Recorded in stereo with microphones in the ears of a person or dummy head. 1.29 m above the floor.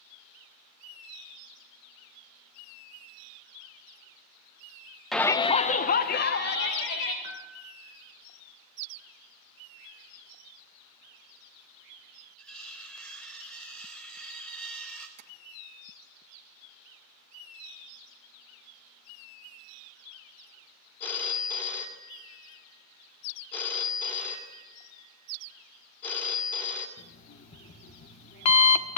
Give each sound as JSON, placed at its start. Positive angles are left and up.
{"t": 5.1, "sound": "a shout", "side_deg": 0, "distance_m": 0.8}
{"t": 7.2, "sound": "a piano", "side_deg": 50, "distance_m": 2.5}
{"t": 12.4, "sound": "cutlery clinking", "side_deg": 5, "distance_m": 3.0}
{"t": 15.2, "sound": "tapping", "side_deg": -50, "distance_m": 1.7}
{"t": 21.0, "sound": "a phone ringing", "side_deg": 15, "distance_m": 2.5}
{"t": 27.0, "sound": "an alarm clock", "side_deg": 35, "distance_m": 1.1}